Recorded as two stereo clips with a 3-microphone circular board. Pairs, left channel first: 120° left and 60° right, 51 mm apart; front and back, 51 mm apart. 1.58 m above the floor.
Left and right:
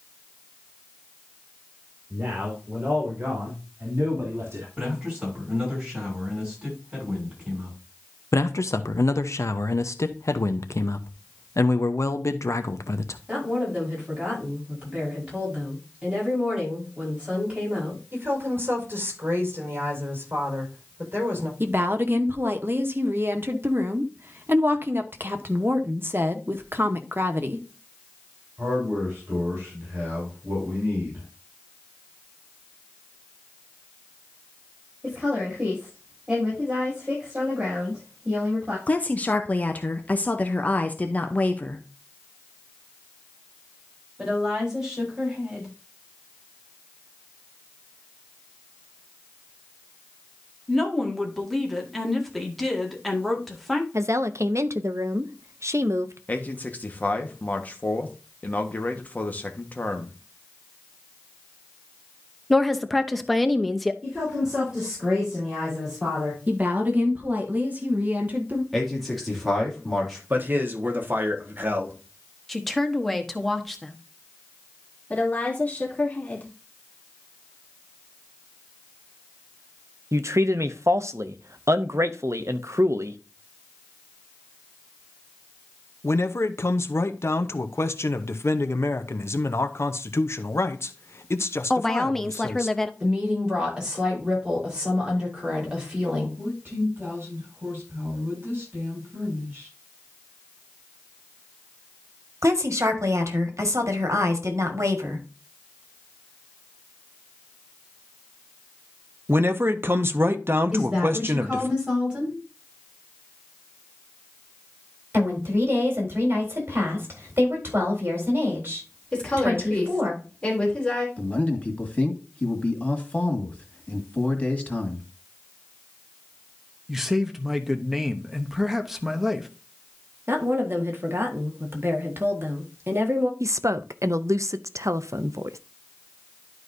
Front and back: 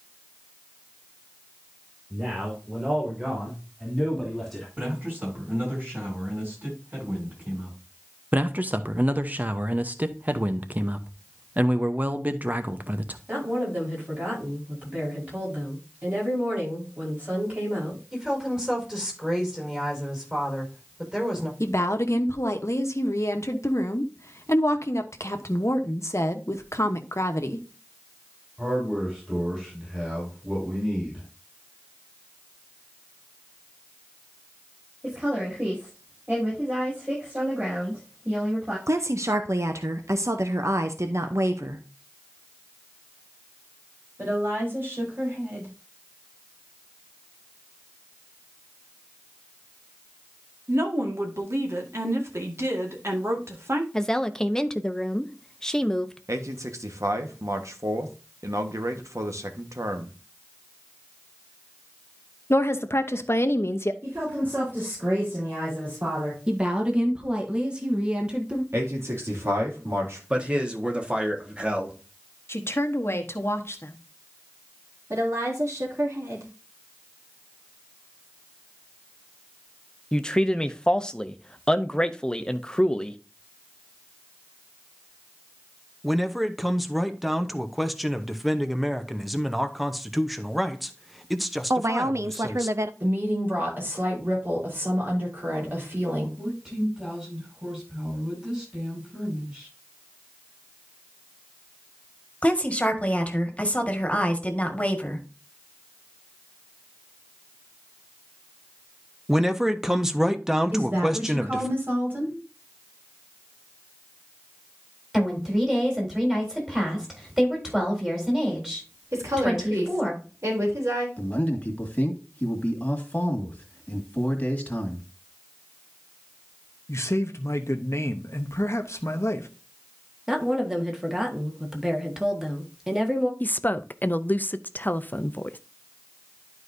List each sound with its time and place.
2.1 s a man speaking: 105° right, 3.5 m; by 4.7 s 85° right, 2.5 m
4.8 s a man speaking: 125° right, 6.5 m
8.3 s a man speaking: 125° left, 0.8 m
13.3 s a woman speaking: 125° right, 5 m
18.1 s a woman speaking: 110° right, 4.5 m
21.6 s a woman speaking: 20° right, 1.0 m
28.6 s a man speaking: 110° right, 5 m
35.0 s a woman speaking: 130° right, 6 m
38.9 s a woman speaking: 175° left, 0.7 m
44.2 s a woman speaking: 135° right, 3.5 m
50.7 s a woman speaking: 150° right, 1.8 m
53.9 s a woman speaking: 80° right, 0.7 m
56.3 s a man speaking: 175° left, 1.3 m
62.5 s a woman speaking: 30° left, 0.8 m
64.0 s a woman speaking: 135° right, 4.5 m
66.5 s a woman speaking: 110° right, 1.2 m
68.7 s a man speaking: 150° right, 2.5 m
70.3 s a man speaking: 110° right, 1.4 m
72.5 s a woman speaking: 35° left, 1.1 m
75.1 s a woman speaking: straight behind, 3 m
80.1 s a man speaking: 75° right, 0.7 m
86.0 s a man speaking: 90° left, 0.8 m
91.7 s a woman speaking: 160° right, 0.5 m
93.0 s a woman speaking: 130° right, 4 m
96.4 s a woman speaking: 110° right, 7 m
102.4 s a woman speaking: 65° right, 1.6 m
109.3 s a man speaking: 100° right, 0.8 m
110.7 s a woman speaking: 130° right, 5 m
115.1 s a woman speaking: 105° right, 4 m
119.1 s a woman speaking: 170° right, 3.5 m
121.2 s a man speaking: 60° left, 1.9 m
126.9 s a man speaking: 25° left, 0.8 m
130.3 s a woman speaking: 100° right, 1.5 m
133.4 s a woman speaking: 55° right, 0.5 m